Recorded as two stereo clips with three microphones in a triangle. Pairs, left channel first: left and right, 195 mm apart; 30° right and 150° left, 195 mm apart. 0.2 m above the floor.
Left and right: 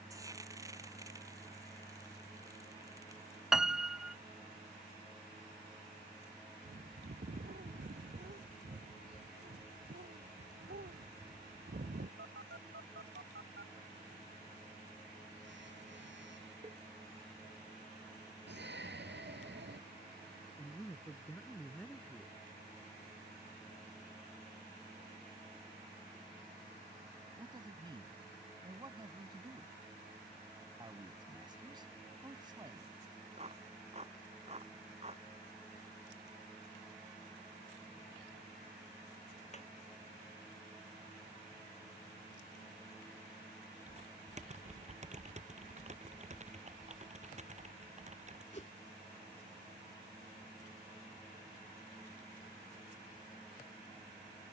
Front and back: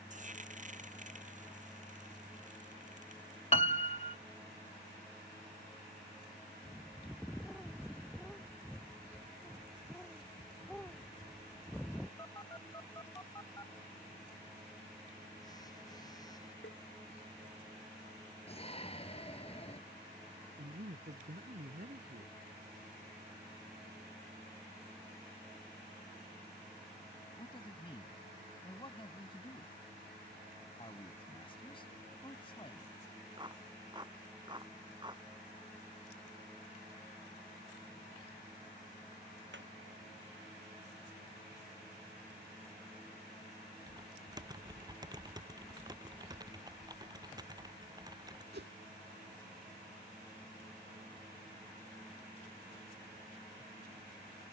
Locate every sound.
0.1 s frying: 160° right
3.5 s a piano: 5° right
6.7 s a bird: 115° right
12.2 s a phone buzzing: 100° right
16.6 s tapping: 30° right
18.5 s a shout: 85° right
20.6 s a man speaking: 175° left
27.4 s a man speaking: 50° right
33.4 s a clap: 145° right
39.5 s a squeak: 140° left
43.9 s typing on a keyboard: 140° right
48.5 s a whoosh: 135° left